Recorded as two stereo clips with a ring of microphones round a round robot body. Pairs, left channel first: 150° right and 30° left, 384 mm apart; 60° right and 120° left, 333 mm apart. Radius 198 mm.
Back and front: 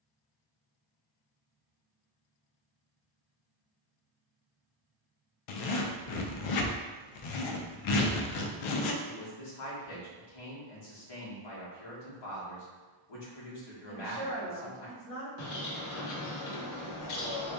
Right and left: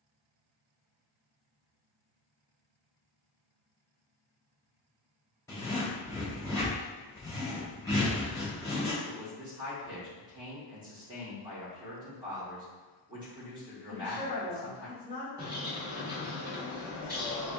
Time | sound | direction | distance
5.5 | a zipper | 140° right | 0.5 m
9.0 | a man speaking | 160° right | 1.4 m
13.9 | a woman speaking | 150° left | 1.7 m
15.4 | a bird | straight behind | 0.5 m